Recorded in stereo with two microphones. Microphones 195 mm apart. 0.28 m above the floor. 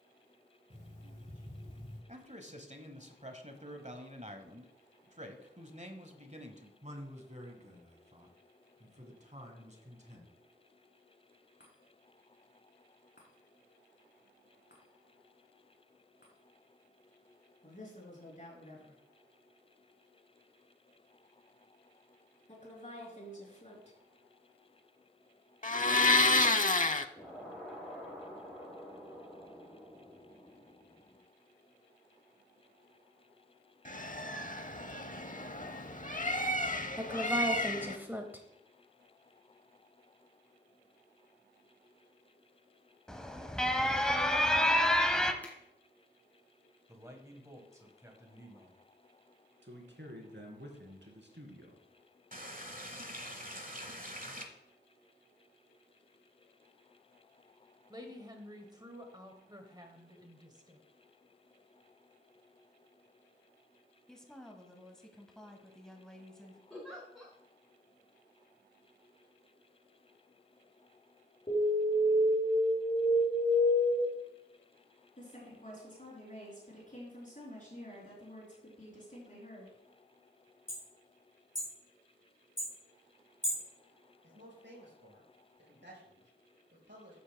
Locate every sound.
0.7 s an alarm clock: 40° right (ahead or behind), 5.5 m
2.1 s a man speaking: 35° right (ahead or behind), 1.3 m
6.8 s a man speaking: 35° right (ahead or behind), 2 m
11.6 s a chime: 60° left (ahead or behind), 4 m
17.6 s a man speaking: 40° left (ahead or behind), 4.5 m
22.5 s a woman speaking: 35° left (ahead or behind), 4 m
25.6 s a blender: 40° left (ahead or behind), 0.5 m
27.2 s an explosion: 5° left (ahead or behind), 3.5 m
33.9 s a bird: 40° left (ahead or behind), 0.7 m
37.0 s a woman speaking: 10° right (ahead or behind), 1.0 m
43.1 s an alarm: 5° left (ahead or behind), 0.9 m
45.4 s a finger snap: 10° left (ahead or behind), 2 m
46.9 s a man speaking: 15° right (ahead or behind), 1.8 m
49.6 s a man speaking: 70° right (ahead or behind), 3 m
52.3 s a running tap: 45° right (ahead or behind), 1.1 m
57.9 s a woman speaking: 20° right (ahead or behind), 1.4 m
64.1 s a woman speaking: 5° left (ahead or behind), 1.3 m
66.7 s a giggle: centre (ahead or behind), 4.5 m
71.5 s an alarm: 35° left (ahead or behind), 3.5 m
75.2 s a woman speaking: 40° left (ahead or behind), 5 m
80.7 s hammering: 85° left, 3.5 m
84.2 s a man speaking: 65° right (ahead or behind), 5 m